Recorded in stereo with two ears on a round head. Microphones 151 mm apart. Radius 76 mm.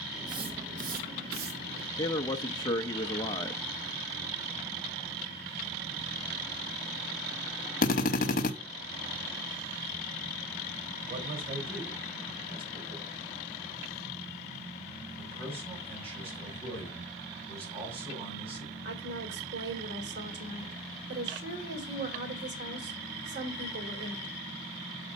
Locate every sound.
0.1 s footsteps: 20° right (ahead or behind), 1.4 m; by 1.9 s 60° right (ahead or behind), 2.5 m
2.0 s a man speaking: 25° left (ahead or behind), 0.5 m
7.8 s a drill: 50° left (ahead or behind), 0.9 m
11.1 s a man speaking: 65° right (ahead or behind), 3 m
15.2 s a man speaking: 35° right (ahead or behind), 6 m
18.8 s a woman speaking: 70° right (ahead or behind), 3.5 m